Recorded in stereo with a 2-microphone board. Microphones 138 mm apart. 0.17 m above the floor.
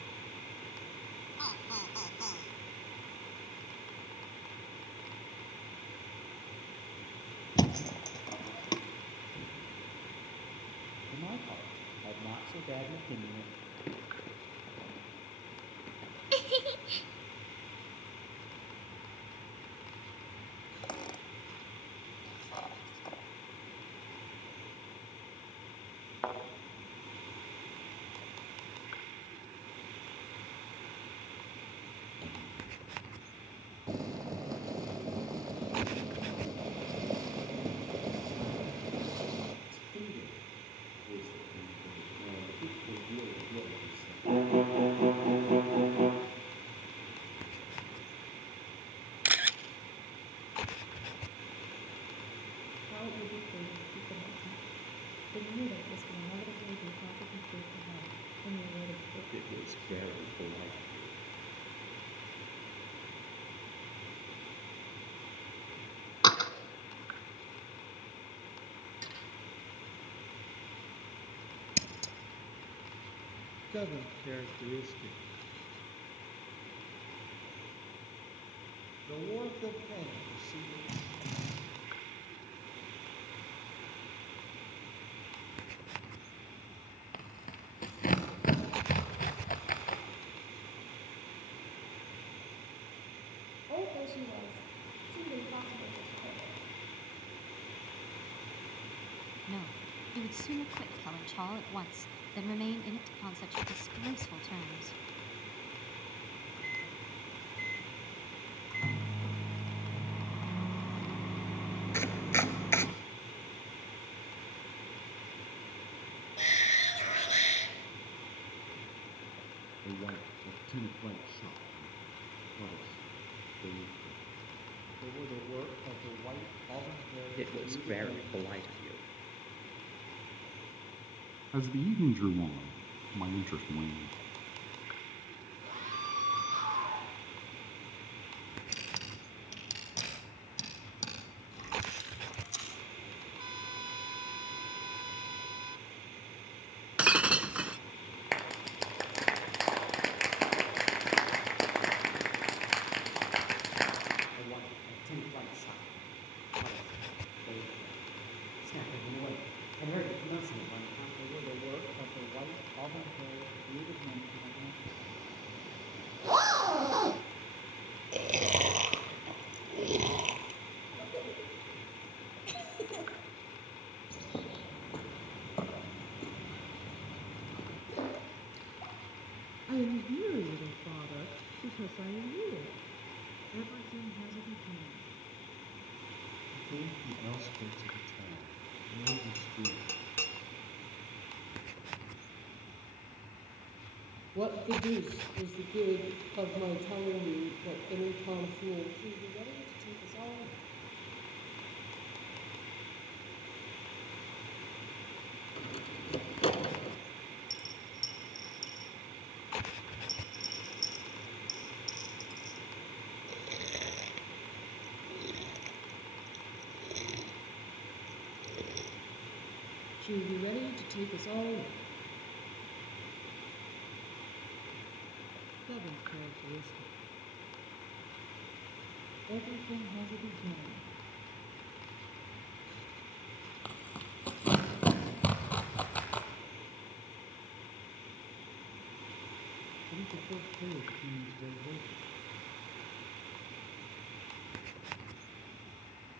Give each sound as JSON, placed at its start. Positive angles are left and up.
{"t": 1.4, "sound": "laughter", "side_deg": 10, "distance_m": 1.7}
{"t": 7.6, "sound": "a thud", "side_deg": 30, "distance_m": 1.5}
{"t": 9.3, "sound": "an explosion", "side_deg": 15, "distance_m": 4.5}
{"t": 11.1, "sound": "a man speaking", "side_deg": -40, "distance_m": 3.0}
{"t": 13.6, "sound": "crumpling", "side_deg": 10, "distance_m": 4.0}
{"t": 16.3, "sound": "a giggle", "side_deg": -60, "distance_m": 0.7}
{"t": 20.8, "sound": "a squeak", "side_deg": 35, "distance_m": 2.0}
{"t": 26.2, "sound": "a thud", "side_deg": 10, "distance_m": 7.0}
{"t": 32.2, "sound": "a cupboard door", "side_deg": -40, "distance_m": 3.5}
{"t": 33.9, "sound": "boiling", "side_deg": -25, "distance_m": 3.5}
{"t": 39.6, "sound": "a man speaking", "side_deg": -40, "distance_m": 7.0}
{"t": 44.2, "sound": "a violin", "side_deg": -65, "distance_m": 1.9}
{"t": 49.2, "sound": "a camera shutter", "side_deg": -15, "distance_m": 0.8}
{"t": 52.9, "sound": "a woman speaking", "side_deg": 20, "distance_m": 5.5}
{"t": 59.3, "sound": "a man speaking", "side_deg": -60, "distance_m": 3.0}
{"t": 66.2, "sound": "a door slam", "side_deg": 30, "distance_m": 1.3}
{"t": 69.0, "sound": "a snare drum", "side_deg": -70, "distance_m": 7.5}
{"t": 71.8, "sound": "scissors", "side_deg": -60, "distance_m": 1.0}
{"t": 73.7, "sound": "a man speaking", "side_deg": 0, "distance_m": 2.5}
{"t": 79.1, "sound": "a man speaking", "side_deg": 25, "distance_m": 6.5}
{"t": 80.9, "sound": "a drill", "side_deg": 50, "distance_m": 5.5}
{"t": 87.1, "sound": "tearing paper", "side_deg": 85, "distance_m": 3.0}
{"t": 93.7, "sound": "a woman speaking", "side_deg": -75, "distance_m": 7.0}
{"t": 99.5, "sound": "a woman speaking", "side_deg": 5, "distance_m": 1.0}
{"t": 106.3, "sound": "a microwave", "side_deg": 5, "distance_m": 0.8}
{"t": 111.9, "sound": "chopping", "side_deg": 20, "distance_m": 1.0}
{"t": 116.4, "sound": "a shout", "side_deg": 55, "distance_m": 3.0}
{"t": 119.8, "sound": "a man speaking", "side_deg": 40, "distance_m": 1.9}
{"t": 125.0, "sound": "a man speaking", "side_deg": -10, "distance_m": 4.5}
{"t": 127.4, "sound": "a man speaking", "side_deg": -10, "distance_m": 3.0}
{"t": 131.5, "sound": "a man speaking", "side_deg": -15, "distance_m": 1.0}
{"t": 135.6, "sound": "a scream", "side_deg": -70, "distance_m": 6.5}
{"t": 138.7, "sound": "a camera shutter", "side_deg": 60, "distance_m": 8.5}
{"t": 143.4, "sound": "a trumpet", "side_deg": -40, "distance_m": 1.4}
{"t": 147.0, "sound": "breaking glass", "side_deg": -10, "distance_m": 0.6}
{"t": 148.3, "sound": "a clap", "side_deg": 0, "distance_m": 3.0}
{"t": 154.4, "sound": "a man speaking", "side_deg": 60, "distance_m": 9.0}
{"t": 161.2, "sound": "a man speaking", "side_deg": -30, "distance_m": 6.0}
{"t": 164.9, "sound": "a zipper", "side_deg": -25, "distance_m": 1.3}
{"t": 168.1, "sound": "chewing", "side_deg": -70, "distance_m": 2.5}
{"t": 170.9, "sound": "a cough", "side_deg": 10, "distance_m": 5.5}
{"t": 174.1, "sound": "a bird", "side_deg": 40, "distance_m": 5.0}
{"t": 177.9, "sound": "a splash", "side_deg": 50, "distance_m": 7.5}
{"t": 179.7, "sound": "a woman speaking", "side_deg": -30, "distance_m": 1.7}
{"t": 183.5, "sound": "a woman speaking", "side_deg": 25, "distance_m": 1.9}
{"t": 186.5, "sound": "a man speaking", "side_deg": -55, "distance_m": 7.0}
{"t": 189.1, "sound": "a bell", "side_deg": 15, "distance_m": 1.9}
{"t": 194.3, "sound": "a woman speaking", "side_deg": -45, "distance_m": 5.0}
{"t": 198.9, "sound": "a woman speaking", "side_deg": -30, "distance_m": 4.5}
{"t": 205.6, "sound": "a door slam", "side_deg": 45, "distance_m": 1.3}
{"t": 207.5, "sound": "a dropped coin", "side_deg": 70, "distance_m": 4.0}
{"t": 213.3, "sound": "chewing", "side_deg": -60, "distance_m": 1.3}
{"t": 220.0, "sound": "a woman speaking", "side_deg": 45, "distance_m": 2.5}
{"t": 225.7, "sound": "a man speaking", "side_deg": -50, "distance_m": 1.5}
{"t": 229.3, "sound": "a woman speaking", "side_deg": -45, "distance_m": 3.5}
{"t": 233.7, "sound": "tearing paper", "side_deg": 10, "distance_m": 2.5}
{"t": 239.9, "sound": "a man speaking", "side_deg": -55, "distance_m": 3.0}